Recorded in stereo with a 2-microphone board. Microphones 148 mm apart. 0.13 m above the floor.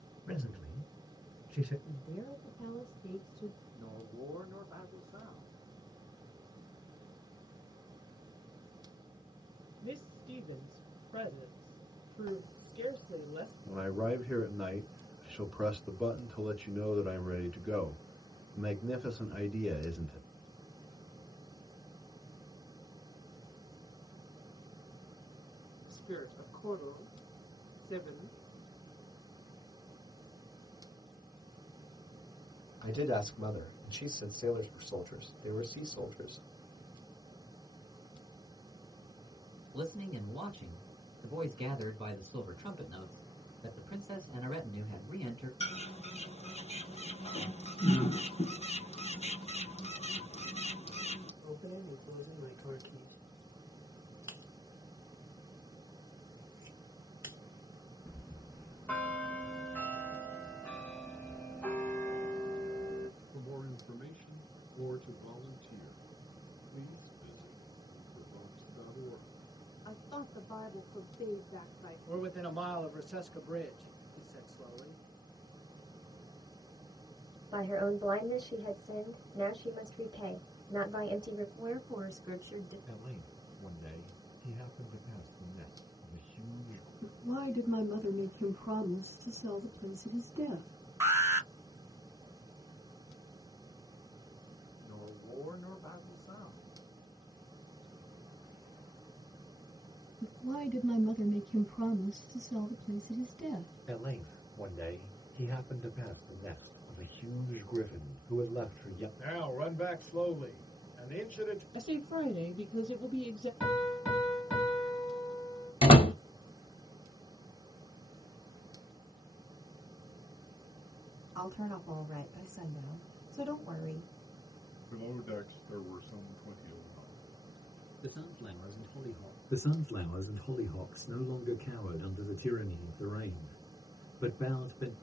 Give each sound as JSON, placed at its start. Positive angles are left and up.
{"t": 0.3, "sound": "a man speaking", "side_deg": -10, "distance_m": 1.6}
{"t": 1.9, "sound": "a woman speaking", "side_deg": 20, "distance_m": 1.4}
{"t": 3.7, "sound": "a man speaking", "side_deg": -20, "distance_m": 1.3}
{"t": 9.8, "sound": "a woman speaking", "side_deg": -35, "distance_m": 1.9}
{"t": 13.7, "sound": "a man speaking", "side_deg": -5, "distance_m": 1.2}
{"t": 25.8, "sound": "a woman speaking", "side_deg": 25, "distance_m": 1.4}
{"t": 32.8, "sound": "a man speaking", "side_deg": 30, "distance_m": 1.8}
{"t": 39.7, "sound": "a man speaking", "side_deg": -30, "distance_m": 1.3}
{"t": 45.6, "sound": "a bird", "side_deg": 45, "distance_m": 0.9}
{"t": 51.4, "sound": "keys jangling", "side_deg": -20, "distance_m": 1.1}
{"t": 58.1, "sound": "a bell", "side_deg": 10, "distance_m": 0.7}
{"t": 63.3, "sound": "a man speaking", "side_deg": 10, "distance_m": 2.0}
{"t": 69.8, "sound": "a woman speaking", "side_deg": 30, "distance_m": 1.2}
{"t": 72.1, "sound": "a man speaking", "side_deg": 0, "distance_m": 1.2}
{"t": 77.5, "sound": "a woman speaking", "side_deg": -30, "distance_m": 1.3}
{"t": 81.5, "sound": "a woman speaking", "side_deg": -25, "distance_m": 1.3}
{"t": 82.9, "sound": "a man speaking", "side_deg": 5, "distance_m": 1.4}
{"t": 87.0, "sound": "a woman speaking", "side_deg": -20, "distance_m": 1.2}
{"t": 91.0, "sound": "an alarm", "side_deg": -15, "distance_m": 2.0}
{"t": 94.8, "sound": "a man speaking", "side_deg": 20, "distance_m": 1.3}
{"t": 100.2, "sound": "a woman speaking", "side_deg": 5, "distance_m": 1.9}
{"t": 103.9, "sound": "a man speaking", "side_deg": 10, "distance_m": 1.5}
{"t": 109.2, "sound": "a man speaking", "side_deg": 10, "distance_m": 2.0}
{"t": 111.7, "sound": "a woman speaking", "side_deg": 35, "distance_m": 2.0}
{"t": 113.6, "sound": "a piano", "side_deg": 0, "distance_m": 2.0}
{"t": 115.8, "sound": "a door slam", "side_deg": 40, "distance_m": 1.4}
{"t": 121.3, "sound": "a woman speaking", "side_deg": -20, "distance_m": 1.4}
{"t": 124.9, "sound": "a man speaking", "side_deg": 20, "distance_m": 1.5}
{"t": 128.0, "sound": "a man speaking", "side_deg": 5, "distance_m": 2.0}
{"t": 129.5, "sound": "a man speaking", "side_deg": 20, "distance_m": 2.0}